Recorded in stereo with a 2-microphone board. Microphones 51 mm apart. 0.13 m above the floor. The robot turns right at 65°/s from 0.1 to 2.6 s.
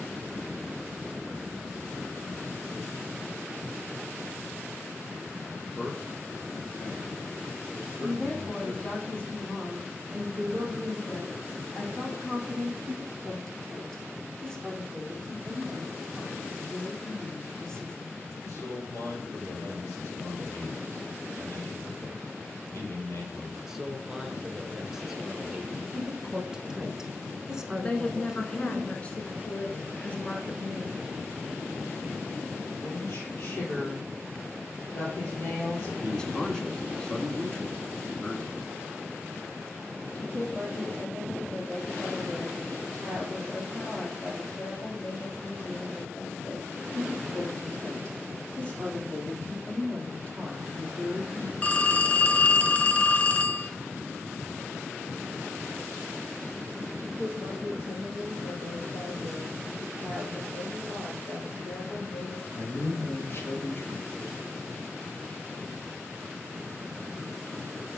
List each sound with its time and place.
5.8 s a man speaking: 55° left (ahead or behind), 3.5 m
8.0 s a woman speaking: 30° left (ahead or behind), 5 m
12.9 s a woman speaking: 10° left (ahead or behind), 2.5 m
18.4 s a man speaking: 60° left (ahead or behind), 4 m
23.6 s a man speaking: 10° right (ahead or behind), 1.2 m
25.9 s a woman speaking: 15° right (ahead or behind), 1.2 m
27.8 s a woman speaking: 25° left (ahead or behind), 1.1 m
32.8 s a woman speaking: 55° left (ahead or behind), 4 m
36.0 s a man speaking: 15° left (ahead or behind), 1.3 m
40.1 s a woman speaking: 25° left (ahead or behind), 4.5 m
46.9 s a woman speaking: 25° left (ahead or behind), 4.5 m
51.6 s a phone ringing: 30° left (ahead or behind), 0.8 m
57.0 s a woman speaking: 50° left (ahead or behind), 3.5 m
62.5 s a man speaking: 50° left (ahead or behind), 2 m